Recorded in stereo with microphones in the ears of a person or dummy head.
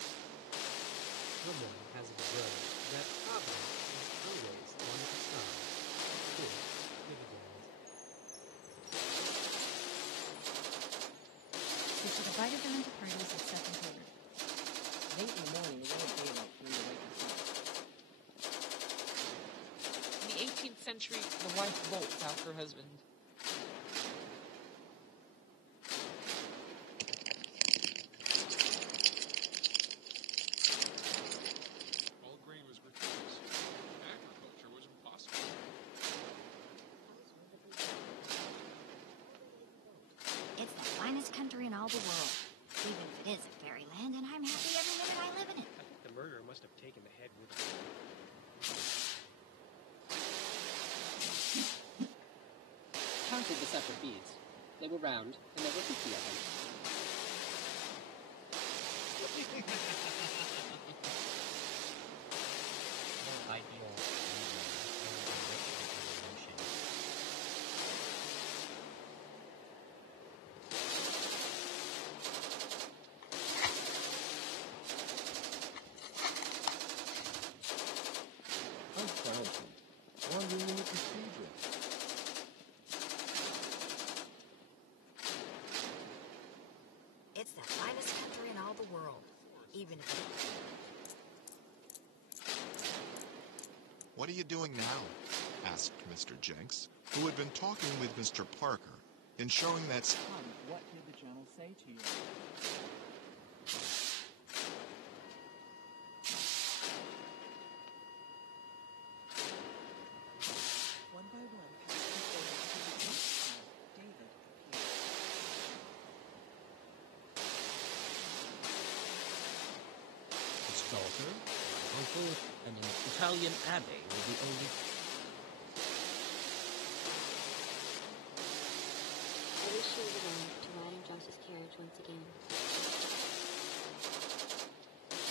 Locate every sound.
1.4 s a man speaking: 55° right (ahead or behind)
7.9 s a chime: 5° right (ahead or behind)
12.0 s a woman speaking: 55° left (ahead or behind)
15.1 s a man speaking: 60° right (ahead or behind)
20.2 s a woman speaking: centre (ahead or behind)
27.0 s crushing: 60° right (ahead or behind)
32.2 s a man speaking: 55° right (ahead or behind)
37.0 s a woman speaking: 55° right (ahead or behind)
40.6 s a woman speaking: 70° right (ahead or behind)
45.8 s a man speaking: 50° left (ahead or behind)
51.5 s a whoosh: 65° right (ahead or behind)
53.2 s a man speaking: 25° right (ahead or behind)
59.2 s laughter: 50° left (ahead or behind)
63.2 s a man speaking: 40° right (ahead or behind)
73.2 s tearing paper: 55° left (ahead or behind)
78.9 s a man speaking: 40° right (ahead or behind)
87.3 s a woman speaking: 80° left
89.2 s a man speaking: 85° left
91.0 s dripping: 50° left (ahead or behind)
94.2 s a man speaking: 65° right (ahead or behind)
100.2 s a woman speaking: 30° right (ahead or behind)
105.2 s a flute: 75° left (ahead or behind)
111.1 s a woman speaking: 45° right (ahead or behind)
120.7 s a man speaking: 50° right (ahead or behind)
129.6 s a woman speaking: 30° left (ahead or behind)